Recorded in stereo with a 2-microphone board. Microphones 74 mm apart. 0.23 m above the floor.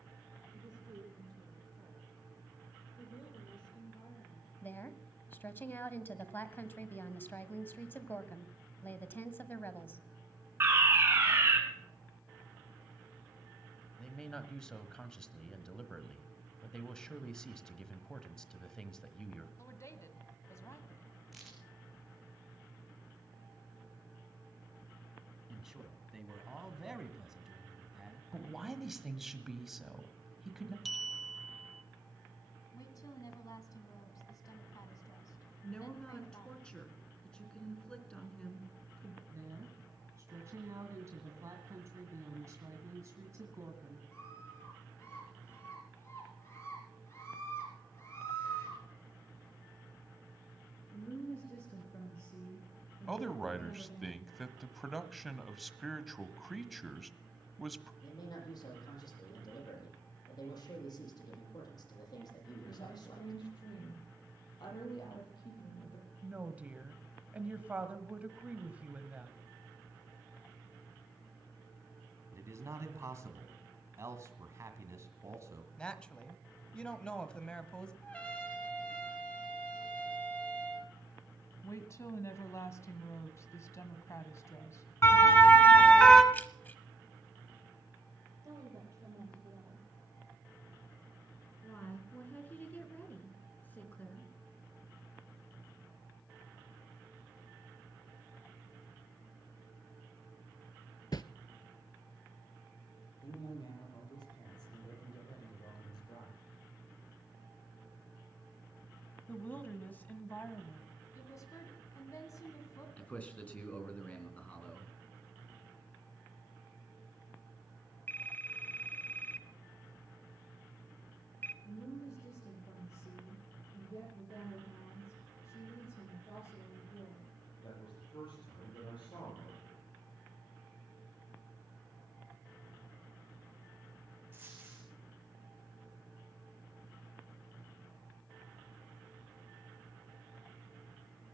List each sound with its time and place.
0.5 s a woman speaking: 55° right (ahead or behind), 5.5 m
3.0 s a woman speaking: 70° left (ahead or behind), 4 m
4.6 s a woman speaking: 25° left (ahead or behind), 1.1 m
10.6 s a fire alarm: 30° right (ahead or behind), 4 m
14.0 s a man speaking: 10° left (ahead or behind), 1.1 m
19.6 s a woman speaking: 40° left (ahead or behind), 1.1 m
21.3 s a crack: 5° right (ahead or behind), 4.5 m
25.5 s a man speaking: 5° right (ahead or behind), 1.7 m
28.3 s a man speaking: 5° right (ahead or behind), 1.5 m
30.9 s a bell: centre (ahead or behind), 1.0 m
32.7 s a woman speaking: 50° left (ahead or behind), 1.9 m
35.6 s a woman speaking: 10° left (ahead or behind), 3 m
39.3 s a woman speaking: 40° right (ahead or behind), 1.9 m
44.1 s a scream: 45° left (ahead or behind), 5 m
50.9 s a woman speaking: 30° left (ahead or behind), 3.5 m
53.1 s a man speaking: centre (ahead or behind), 1.0 m
58.0 s a man speaking: 60° left (ahead or behind), 10 m
62.7 s a woman speaking: 75° left (ahead or behind), 8 m
66.2 s a woman speaking: 20° right (ahead or behind), 1.2 m
72.3 s a man speaking: 40° right (ahead or behind), 2 m
75.8 s a woman speaking: 15° left (ahead or behind), 1.0 m
78.0 s a trumpet: 20° left (ahead or behind), 2.5 m
81.6 s a woman speaking: 40° left (ahead or behind), 1.4 m
85.0 s a siren: 35° left (ahead or behind), 3 m; by 86.2 s 10° left (ahead or behind), 1.8 m
86.3 s keys jangling: 25° left (ahead or behind), 0.9 m
88.4 s a woman speaking: 45° right (ahead or behind), 6 m
91.6 s a woman speaking: 20° left (ahead or behind), 2.5 m
101.1 s a whoosh: 60° left (ahead or behind), 0.6 m
103.2 s a man speaking: 60° left (ahead or behind), 6 m
109.3 s a woman speaking: 20° left (ahead or behind), 1.3 m
111.2 s a woman speaking: 45° left (ahead or behind), 2 m
113.0 s a man speaking: 15° left (ahead or behind), 2.5 m
118.1 s a phone ringing: 25° left (ahead or behind), 0.8 m
121.6 s a woman speaking: 55° left (ahead or behind), 6 m
127.6 s a man speaking: 75° left (ahead or behind), 7 m
134.3 s a dropped coin: 30° right (ahead or behind), 7 m